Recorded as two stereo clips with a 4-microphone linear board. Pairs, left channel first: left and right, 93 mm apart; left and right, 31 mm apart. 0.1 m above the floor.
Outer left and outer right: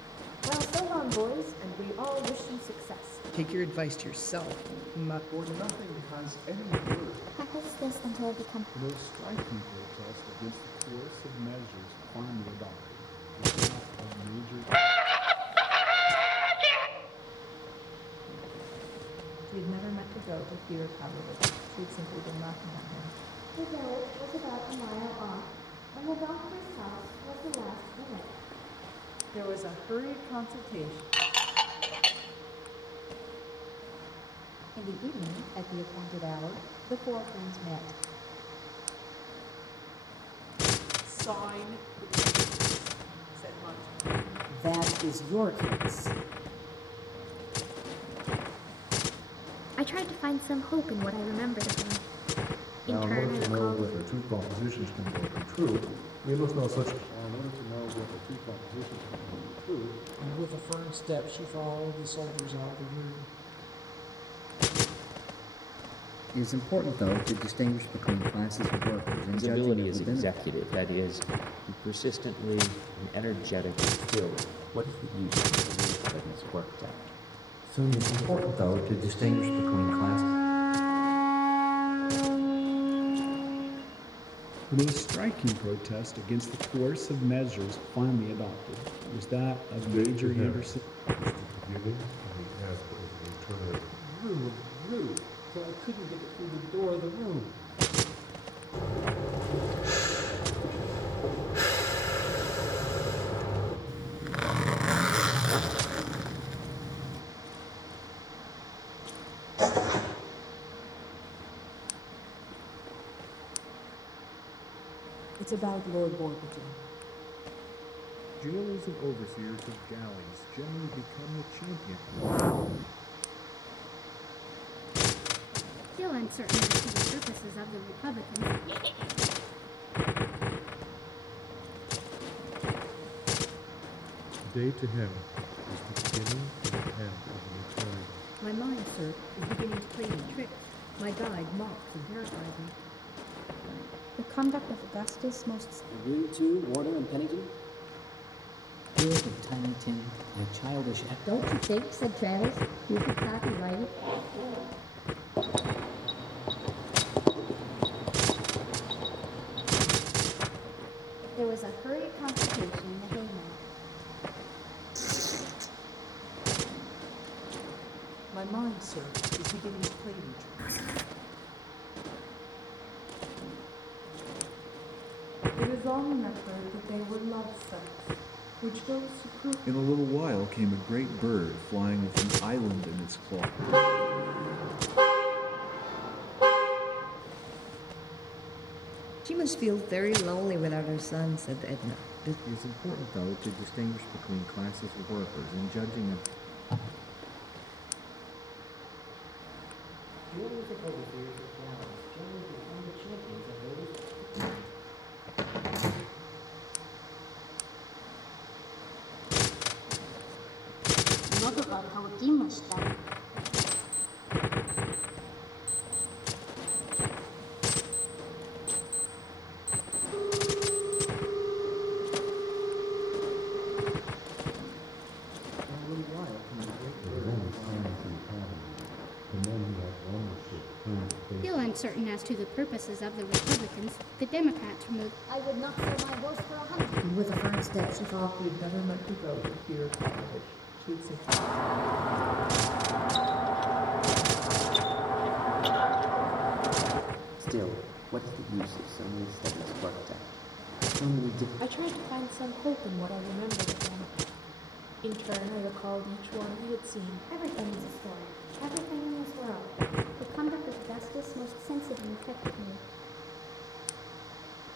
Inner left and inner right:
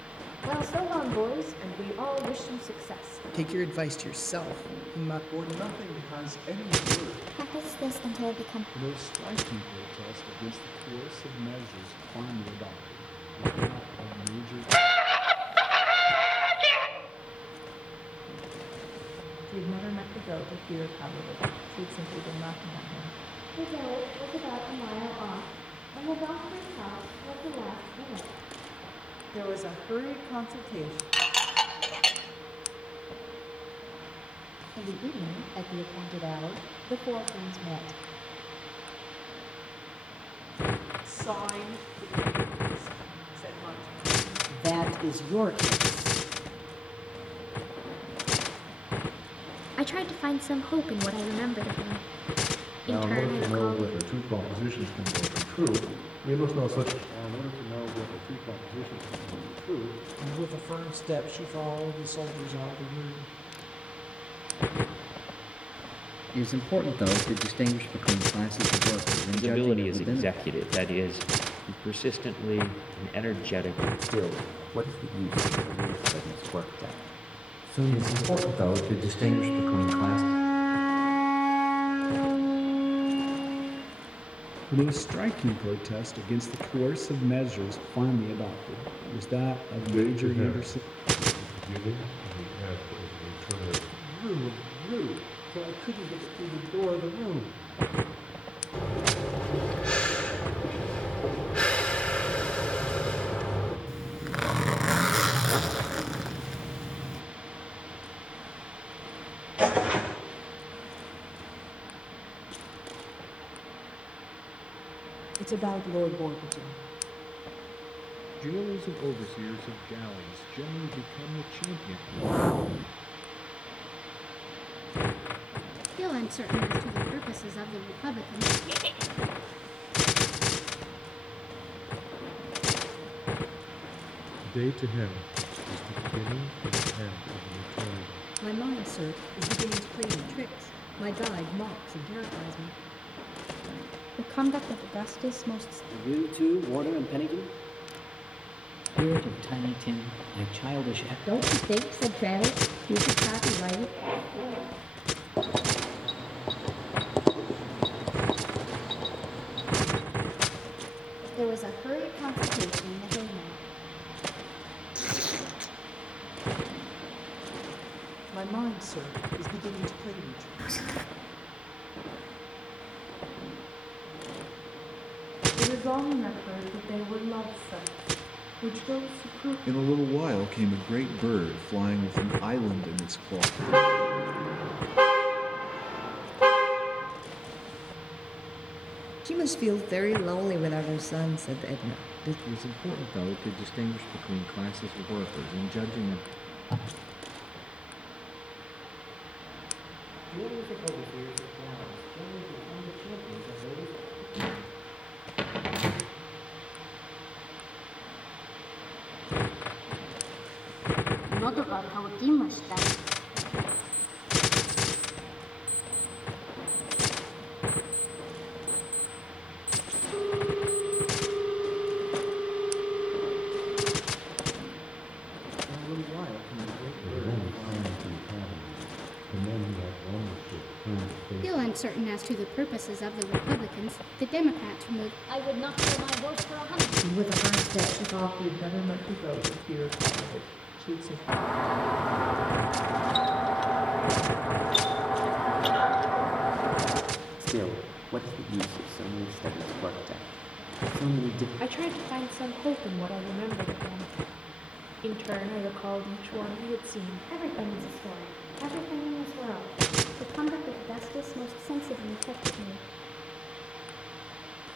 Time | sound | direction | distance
0.5 | a woman speaking | 25° right (ahead or behind) | 4.5 m
3.3 | a woman speaking | 10° left (ahead or behind) | 1.4 m
5.3 | a man speaking | 55° right (ahead or behind) | 5 m
7.4 | a woman speaking | 10° right (ahead or behind) | 4 m
8.7 | a man speaking | 15° right (ahead or behind) | 3.5 m
14.7 | a scream | 5° right (ahead or behind) | 1.7 m
19.5 | a woman speaking | 75° right (ahead or behind) | 5 m
23.6 | a woman speaking | 35° right (ahead or behind) | 6.5 m
29.3 | a woman speaking | 5° right (ahead or behind) | 6.5 m
31.1 | dishes clattering | 10° left (ahead or behind) | 1.7 m
34.8 | a woman speaking | 5° left (ahead or behind) | 5.5 m
41.0 | a woman speaking | 25° right (ahead or behind) | 7 m
44.5 | a man speaking | 35° right (ahead or behind) | 3 m
49.8 | a woman speaking | 15° left (ahead or behind) | 1.3 m
52.9 | a man speaking | 35° right (ahead or behind) | 7 m
57.1 | a man speaking | 50° left (ahead or behind) | 4 m
60.2 | a woman speaking | 60° right (ahead or behind) | 3.5 m
66.3 | a man speaking | 40° left (ahead or behind) | 1.6 m
69.3 | a man speaking | 45° left (ahead or behind) | 1.9 m
74.0 | a man speaking | 70° right (ahead or behind) | 3 m
77.9 | a man speaking | 25° right (ahead or behind) | 8 m
79.2 | a flute | 20° right (ahead or behind) | 8.5 m
84.7 | a man speaking | centre (ahead or behind) | 2.0 m
89.8 | a man speaking | 25° right (ahead or behind) | 7.5 m
93.9 | a man speaking | 65° right (ahead or behind) | 4 m
98.7 | breathing | 30° left (ahead or behind) | 5 m
103.9 | a zipper | 5° right (ahead or behind) | 1.8 m
109.6 | tearing paper | 40° right (ahead or behind) | 3.5 m
115.4 | a woman speaking | 25° left (ahead or behind) | 3.5 m
118.4 | a man speaking | 30° left (ahead or behind) | 1.4 m
122.1 | a whoosh | 20° left (ahead or behind) | 0.7 m
126.0 | a woman speaking | 20° right (ahead or behind) | 1.9 m
128.7 | laughter | 50° right (ahead or behind) | 2.5 m
134.4 | a man speaking | 20° right (ahead or behind) | 1.1 m
138.4 | a woman speaking | 15° left (ahead or behind) | 2 m
144.2 | a woman speaking | 35° right (ahead or behind) | 2.5 m
145.9 | a man speaking | 50° left (ahead or behind) | 2.5 m
149.0 | a man speaking | 40° right (ahead or behind) | 2.5 m
151.3 | a woman speaking | 40° left (ahead or behind) | 1.8 m
154.0 | a squeak | 60° right (ahead or behind) | 1.0 m
155.4 | keys jangling | 10° left (ahead or behind) | 2 m
161.4 | a woman speaking | 5° right (ahead or behind) | 5 m
164.9 | tearing paper | 40° right (ahead or behind) | 1.0 m
168.3 | a woman speaking | 5° right (ahead or behind) | 4.5 m
170.6 | whispering | 25° left (ahead or behind) | 1.8 m
175.6 | a woman speaking | 65° right (ahead or behind) | 7.5 m
179.7 | a man speaking | 25° right (ahead or behind) | 2.0 m
183.6 | a car horn | 50° right (ahead or behind) | 7 m
189.2 | a woman speaking | 5° left (ahead or behind) | 1.5 m
192.4 | a man speaking | 25° left (ahead or behind) | 1.2 m
196.3 | tape being pulled | 5° left (ahead or behind) | 3 m
200.3 | a man speaking | 70° right (ahead or behind) | 8 m
204.3 | a cupboard door | 35° right (ahead or behind) | 3 m
211.3 | a woman speaking | 50° left (ahead or behind) | 4.5 m
213.7 | an alarm clock | 60° left (ahead or behind) | 1.8 m
220.1 | a ringtone | 40° right (ahead or behind) | 4.5 m
225.7 | a man speaking | 65° right (ahead or behind) | 4 m
227.0 | a man speaking | 40° right (ahead or behind) | 5.5 m
231.4 | a woman speaking | 5° left (ahead or behind) | 2 m
235.3 | a woman speaking | 35° right (ahead or behind) | 3 m
237.0 | a woman speaking | 35° right (ahead or behind) | 5 m
238.4 | a woman speaking | 20° right (ahead or behind) | 4.5 m
241.3 | a doorbell | 5° left (ahead or behind) | 4 m
247.4 | a man speaking | 50° right (ahead or behind) | 4.5 m
251.6 | a woman speaking | 55° right (ahead or behind) | 2.5 m
257.3 | a woman speaking | 40° right (ahead or behind) | 9 m
260.2 | a woman speaking | 65° right (ahead or behind) | 3.5 m